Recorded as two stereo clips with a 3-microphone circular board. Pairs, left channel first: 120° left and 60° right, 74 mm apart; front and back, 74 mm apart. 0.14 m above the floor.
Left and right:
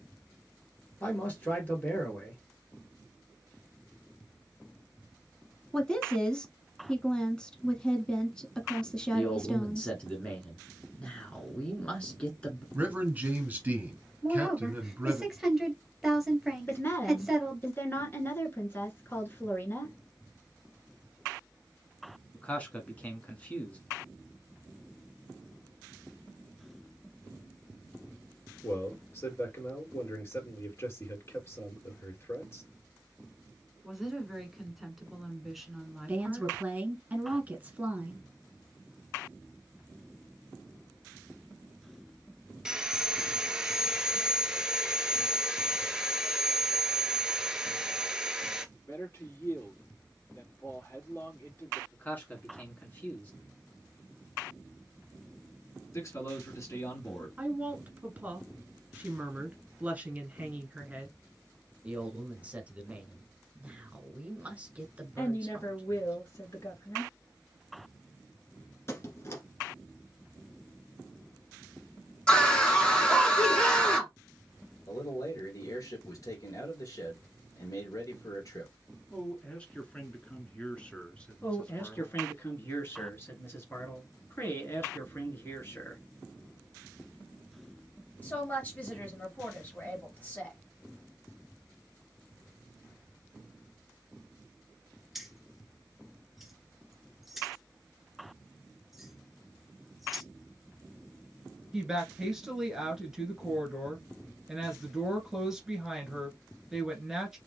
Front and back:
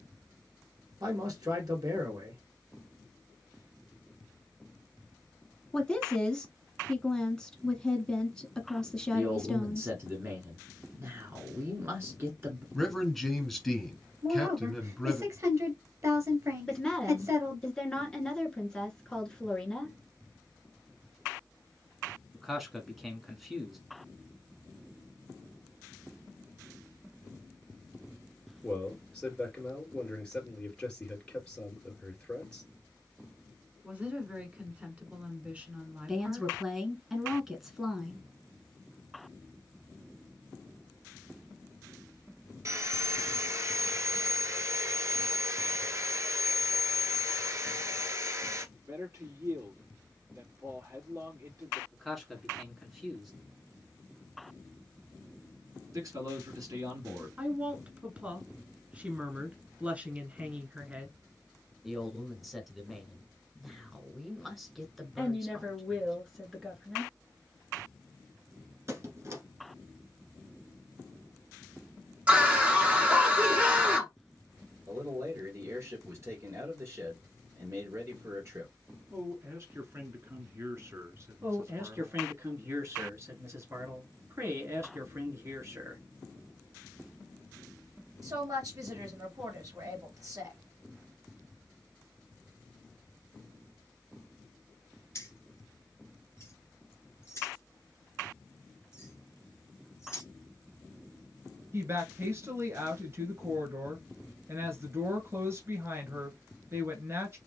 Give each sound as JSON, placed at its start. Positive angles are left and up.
{"t": 1.0, "sound": "a man speaking", "azimuth_deg": -175, "distance_m": 2.5}
{"t": 5.7, "sound": "a woman speaking", "azimuth_deg": 60, "distance_m": 1.1}
{"t": 9.1, "sound": "a man speaking", "azimuth_deg": 180, "distance_m": 1.4}
{"t": 12.7, "sound": "a man speaking", "azimuth_deg": -80, "distance_m": 1.3}
{"t": 14.2, "sound": "a woman speaking", "azimuth_deg": -150, "distance_m": 1.9}
{"t": 16.7, "sound": "a woman speaking", "azimuth_deg": 75, "distance_m": 1.6}
{"t": 22.3, "sound": "a man speaking", "azimuth_deg": 95, "distance_m": 1.1}
{"t": 28.6, "sound": "a man speaking", "azimuth_deg": 75, "distance_m": 2.5}
{"t": 33.8, "sound": "a woman speaking", "azimuth_deg": -145, "distance_m": 1.2}
{"t": 36.1, "sound": "a woman speaking", "azimuth_deg": -100, "distance_m": 1.6}
{"t": 42.6, "sound": "sawing", "azimuth_deg": -140, "distance_m": 0.7}
{"t": 48.9, "sound": "a man speaking", "azimuth_deg": 165, "distance_m": 2.5}
{"t": 51.9, "sound": "a man speaking", "azimuth_deg": 90, "distance_m": 1.8}
{"t": 55.9, "sound": "a man speaking", "azimuth_deg": 160, "distance_m": 3.0}
{"t": 57.4, "sound": "a woman speaking", "azimuth_deg": -120, "distance_m": 1.4}
{"t": 61.8, "sound": "a man speaking", "azimuth_deg": -95, "distance_m": 1.1}
{"t": 65.2, "sound": "a woman speaking", "azimuth_deg": 90, "distance_m": 2.0}
{"t": 68.9, "sound": "a squeak", "azimuth_deg": 155, "distance_m": 1.2}
{"t": 72.3, "sound": "a scream", "azimuth_deg": 165, "distance_m": 1.4}
{"t": 74.9, "sound": "a man speaking", "azimuth_deg": 140, "distance_m": 2.0}
{"t": 79.1, "sound": "a man speaking", "azimuth_deg": -175, "distance_m": 1.3}
{"t": 81.4, "sound": "a man speaking", "azimuth_deg": 160, "distance_m": 1.6}
{"t": 88.2, "sound": "a woman speaking", "azimuth_deg": 180, "distance_m": 2.5}
{"t": 95.2, "sound": "keys jangling", "azimuth_deg": 25, "distance_m": 1.3}
{"t": 101.7, "sound": "a woman speaking", "azimuth_deg": -140, "distance_m": 1.6}